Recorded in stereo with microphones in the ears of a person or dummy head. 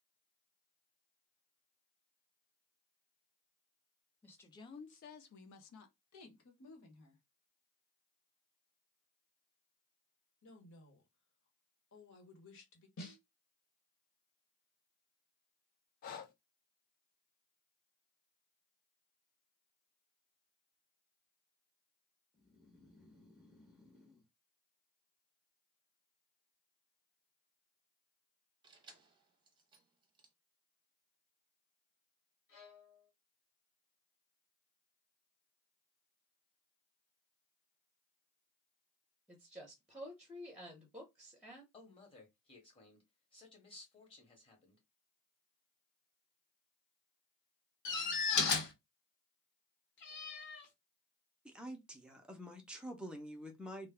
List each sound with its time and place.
4.2 s a woman speaking: 10° left (ahead or behind), 0.7 m; by 7.2 s 65° left (ahead or behind), 1.3 m
10.4 s a woman speaking: 65° left (ahead or behind), 1.2 m
13.0 s a snare drum: 65° left (ahead or behind), 1.3 m
16.0 s breathing: 50° left (ahead or behind), 0.5 m
22.3 s snoring: centre (ahead or behind), 0.6 m
28.6 s keys jangling: 20° right (ahead or behind), 0.7 m
32.5 s a violin: 65° left (ahead or behind), 1.4 m
39.3 s a woman speaking: 5° right (ahead or behind), 0.8 m
41.7 s a man speaking: 30° left (ahead or behind), 1.0 m
47.9 s a door slam: 60° left (ahead or behind), 1.2 m
50.0 s a cat meowing: 60° left (ahead or behind), 1.2 m
51.5 s a woman speaking: 5° right (ahead or behind), 0.5 m